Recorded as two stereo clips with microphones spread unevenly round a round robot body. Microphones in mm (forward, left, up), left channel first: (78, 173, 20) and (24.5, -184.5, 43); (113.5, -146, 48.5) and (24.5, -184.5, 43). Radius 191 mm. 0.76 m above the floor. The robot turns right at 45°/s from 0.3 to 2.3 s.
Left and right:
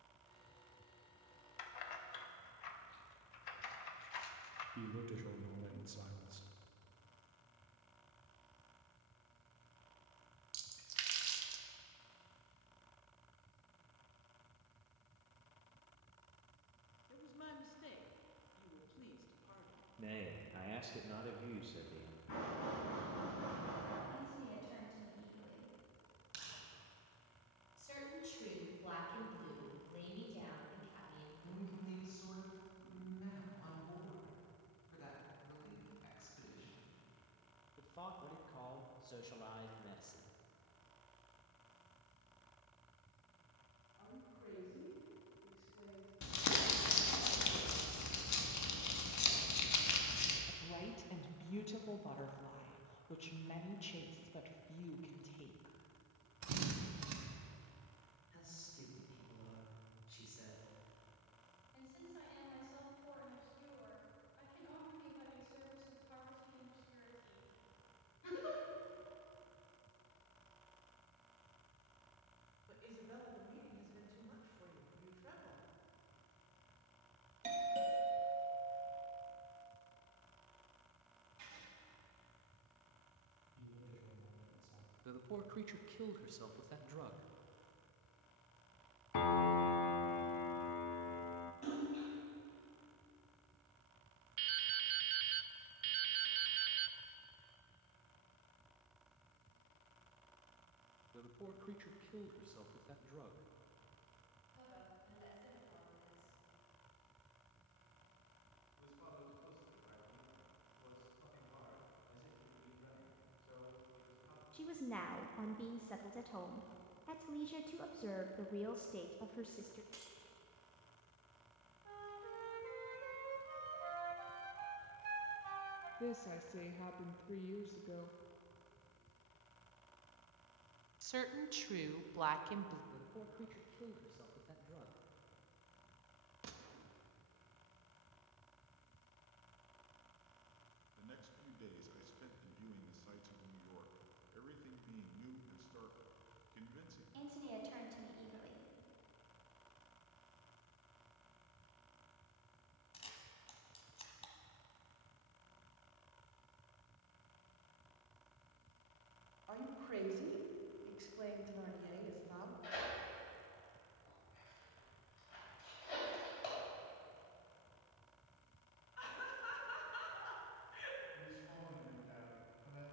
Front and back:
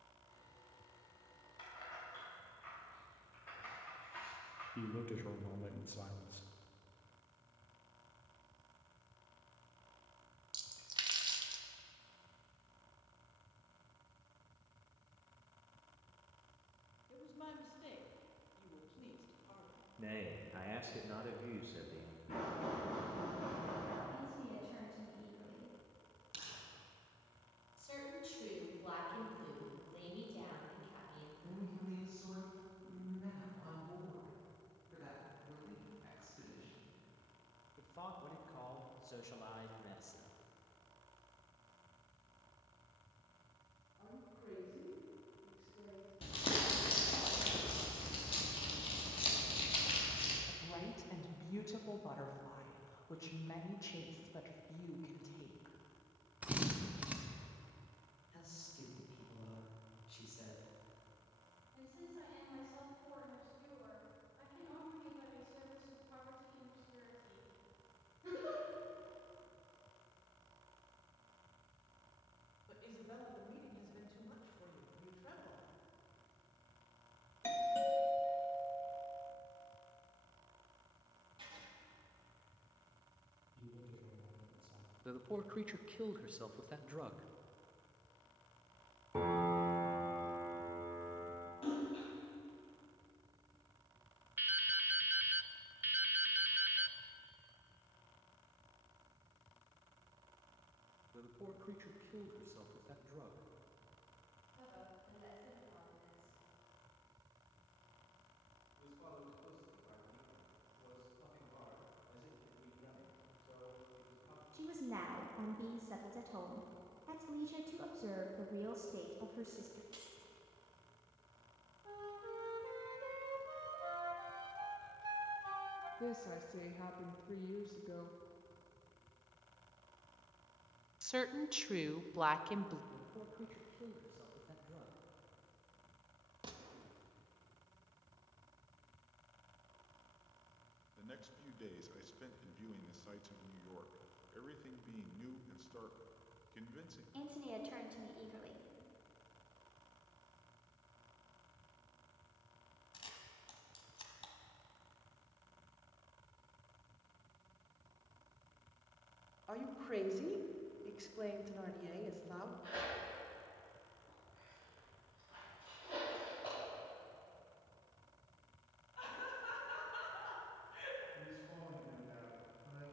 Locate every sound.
1.6 s keys jangling: 70° left, 0.9 m; by 4.7 s 105° left, 0.9 m
4.8 s a man speaking: 50° right, 1.2 m
10.5 s a splash: 145° right, 0.8 m
17.1 s a woman speaking: 25° left, 1.2 m
20.0 s a man speaking: 160° right, 0.7 m
22.3 s knocking: 50° left, 5 m
24.1 s a woman speaking: 60° left, 4 m
26.3 s tearing paper: 160° right, 2.5 m
27.8 s a woman speaking: 10° left, 3.5 m
31.4 s a woman speaking: 120° left, 2.5 m
37.8 s a man speaking: 20° left, 1.2 m
44.0 s a woman speaking: 65° left, 2.5 m
46.2 s crumpling: 50° left, 1.3 m
50.5 s a woman speaking: 35° left, 1.0 m
56.4 s a drill: 80° right, 1.4 m
58.3 s a man speaking: 25° left, 3.5 m
61.7 s a woman speaking: 100° left, 4.5 m
68.2 s a giggle: 130° left, 2.5 m
72.7 s a woman speaking: 15° right, 3 m
77.4 s a doorbell: 35° right, 2 m
81.4 s writing: 140° right, 1.7 m
83.5 s a man speaking: 140° right, 3 m
85.0 s a man speaking: 85° right, 0.9 m
89.1 s a piano: 120° left, 0.5 m
91.6 s a splash: 10° left, 4.5 m
94.4 s dripping: 85° right, 0.5 m
101.1 s a man speaking: 170° left, 0.8 m
104.5 s a woman speaking: 100° left, 4 m
108.8 s a man speaking: 35° left, 3.5 m
114.5 s a woman speaking: 165° left, 0.6 m
119.9 s keys jangling: straight behind, 0.7 m
121.8 s a flute: 125° right, 1.4 m
126.0 s a woman speaking: 25° left, 0.5 m
131.0 s a woman speaking: 75° right, 0.7 m
132.9 s a man speaking: 170° left, 0.8 m
136.4 s a gunshot: 150° right, 0.7 m
141.0 s a man speaking: 75° right, 1.1 m
147.1 s a woman speaking: 80° right, 2 m
152.9 s a camera shutter: 5° left, 1.2 m
159.5 s a woman speaking: 70° right, 1.9 m
162.6 s tearing paper: 90° left, 4 m
169.0 s laughter: 35° left, 2.5 m
171.1 s a man speaking: 120° left, 4.5 m